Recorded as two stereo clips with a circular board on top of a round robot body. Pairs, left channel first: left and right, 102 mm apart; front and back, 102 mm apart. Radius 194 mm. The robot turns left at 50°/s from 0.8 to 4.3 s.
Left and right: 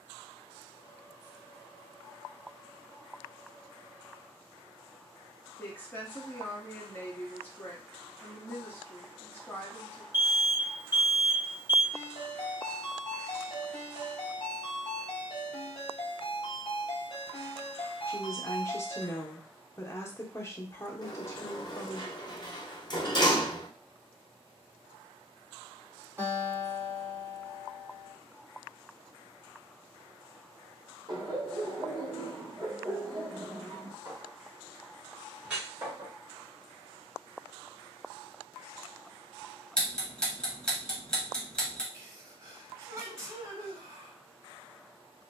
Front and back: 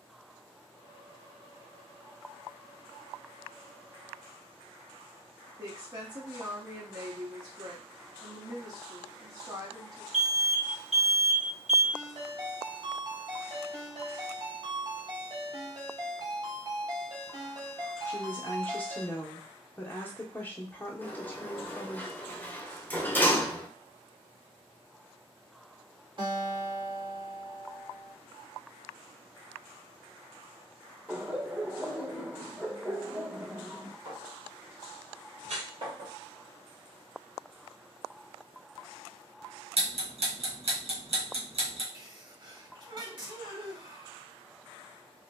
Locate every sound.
5.6 s a woman speaking: 155° left, 1.1 m
10.1 s an alarm: 80° right, 1.4 m
11.9 s a ringtone: 130° left, 0.6 m
18.1 s a woman speaking: 60° left, 1.0 m
21.0 s a sliding door: 65° left, 0.9 m
26.2 s a guitar: 155° right, 2.0 m
31.1 s laughter: 105° right, 1.3 m
34.0 s a clink: 145° right, 1.5 m
35.4 s dripping: 165° right, 1.1 m
39.8 s ticking: 175° left, 1.2 m
41.9 s a sneeze: 145° right, 2.0 m